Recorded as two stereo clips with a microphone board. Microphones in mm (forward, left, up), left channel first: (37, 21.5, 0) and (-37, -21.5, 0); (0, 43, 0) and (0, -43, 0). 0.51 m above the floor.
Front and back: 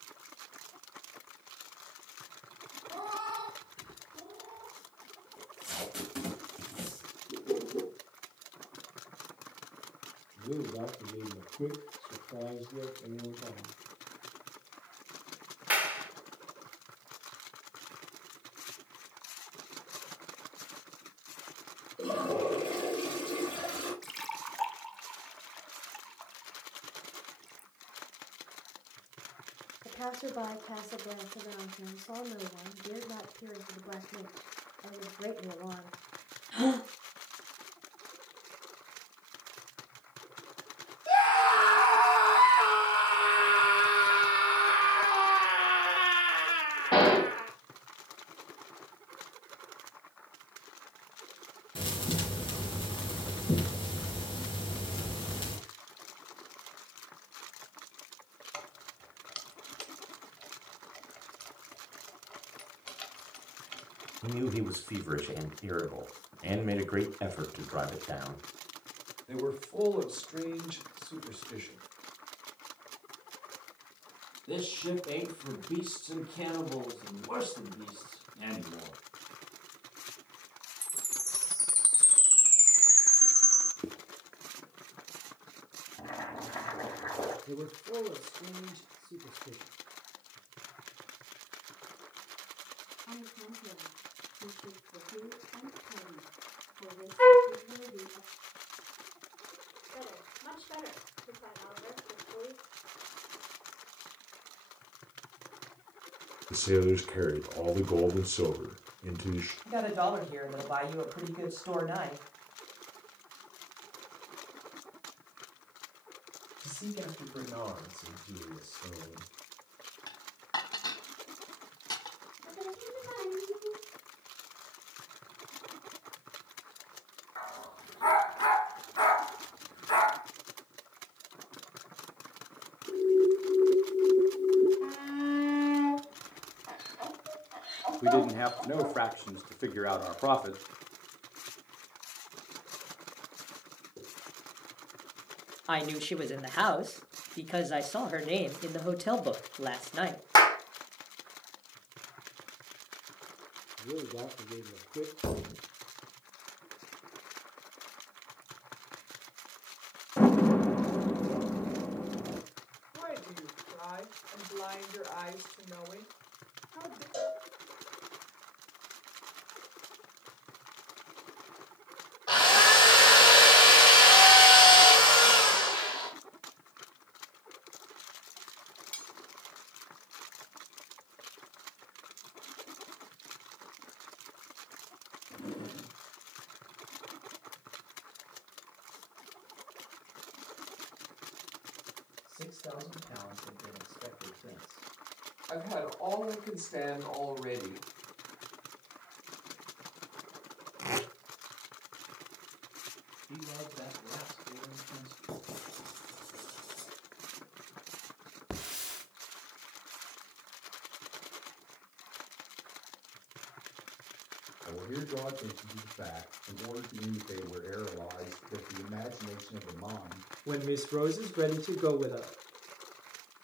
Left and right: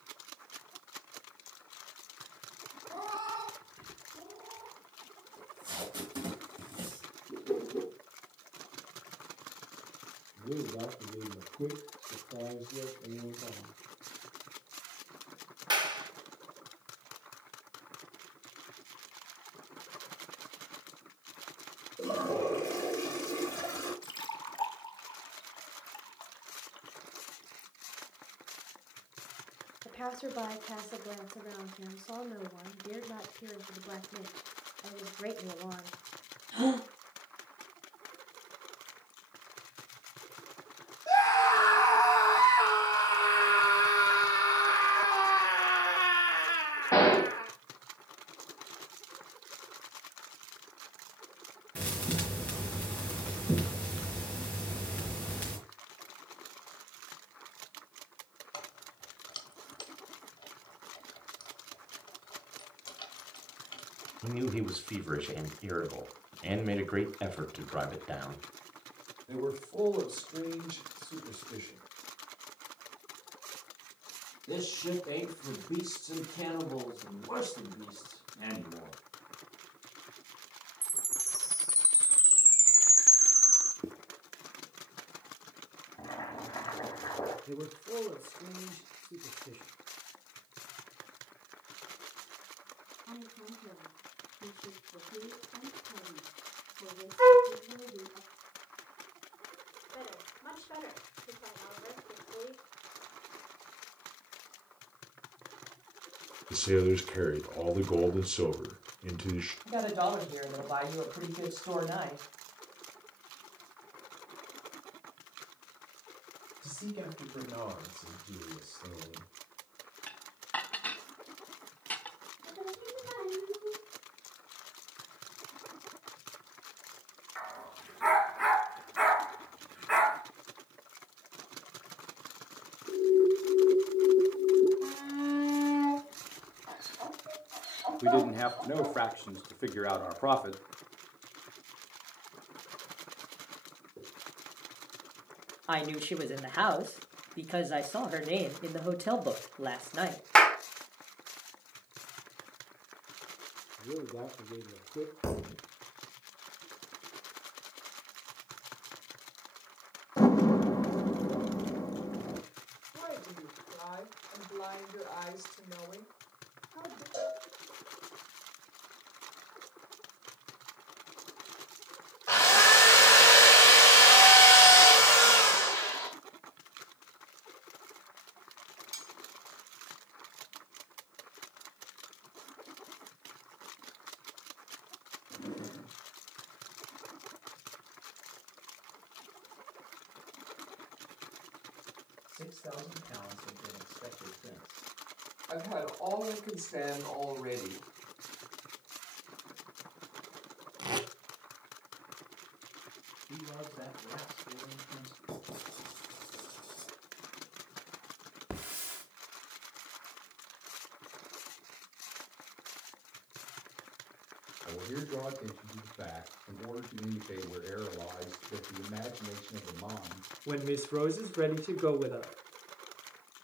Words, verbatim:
This is actually a quick surprise gift and one time. The passerby cast a glance around him, saw no one, dared not peer into the black mist, and was greatly alarmed. He knew he was feverish and irritable, and made a great effort to drive it down. They were full of strange superstition. This ship ain't for beasts and cannibals and worse than beasts anymore. They were full of strange superstition. On the contrary, this is for good and petty, for this is worthy of... Better, much better, replied Oliver quickly. The sailors carried all the gold and silver into the ship. I got a dollar here that'll buy you a pretty good store knife. To seek after Bernard, said Julius slowly. We didn't have to know fractions to figure out our profit. I knew she was in the house because I saw her name in the hotel book last night. Really got to give her a quick... Why do you cry and blind your eyes to knowing? How did... Six thousand pounds have been expected since. I've had all I can stand already. He loved that last foreign country. I will here draw attention to the fact, in order to indicate where error lies, that the imagination of the mind. When Miss Rose is ready to go with us.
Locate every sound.
2.9 s a cat meowing: 125° right, 0.9 m
5.4 s tape being pulled: 65° right, 2.5 m
7.3 s a whoosh: 15° left, 3.5 m
10.4 s a man speaking: 55° right, 2.5 m
15.7 s a clap: 85° right, 1.1 m
22.0 s a toilet flushing: 35° left, 4.5 m
24.0 s a splash: 115° left, 0.7 m
29.9 s a woman speaking: 15° left, 1.5 m
36.5 s a gasp: 65° right, 4 m
41.1 s a scream: 45° left, 3 m
46.9 s a gunshot: 40° left, 2.5 m
51.8 s a thud: 15° left, 4 m
58.5 s keys jangling: 110° left, 1.1 m
64.2 s a man speaking: 155° right, 1.2 m
69.3 s a man speaking: 70° right, 2.5 m
74.5 s a man speaking: 45° left, 3.5 m
80.8 s a chime: 55° right, 0.9 m
83.8 s a zipper: 60° right, 0.6 m
86.0 s boiling: 65° left, 1.7 m
87.5 s a man speaking: 140° right, 1.3 m
93.1 s a woman speaking: 50° right, 5.5 m
97.2 s a flute: 40° right, 0.7 m
99.9 s a woman speaking: 30° left, 5.5 m
106.5 s a man speaking: 155° right, 0.9 m
109.7 s a man speaking: 90° right, 3.5 m
116.6 s a man speaking: 95° right, 2 m
120.1 s dishes clattering: 25° left, 0.7 m
122.5 s singing: 50° right, 3.5 m
127.3 s a dog barking: straight ahead, 1.8 m
132.9 s an alarm: 90° left, 3.5 m
134.8 s a shout: 75° right, 2.5 m
138.0 s a man speaking: 60° left, 1.0 m
144.0 s a zipper: 40° right, 5 m
145.7 s a woman speaking: 55° right, 0.9 m
150.3 s a clap: 10° left, 1.3 m
153.8 s a man speaking: 125° left, 0.9 m
155.2 s a thud: 35° left, 0.9 m
160.2 s a door slam: 90° left, 0.5 m
162.9 s a woman speaking: 95° left, 1.3 m
167.1 s a cowbell: 50° right, 3 m
172.3 s a drill: 35° left, 2.5 m
178.9 s cutlery clinking: 45° right, 0.8 m
185.3 s a drawer: 55° left, 1.6 m
192.3 s a man speaking: 15° right, 2.5 m
195.5 s a woman speaking: 35° right, 5 m
200.8 s tape being pulled: 105° right, 0.6 m
203.3 s a man speaking: 30° right, 4 m
205.3 s writing: 65° left, 4 m
208.5 s a hiss: 80° right, 1.3 m
214.7 s a man speaking: 15° right, 1.9 m
220.5 s a woman speaking: 135° right, 1.4 m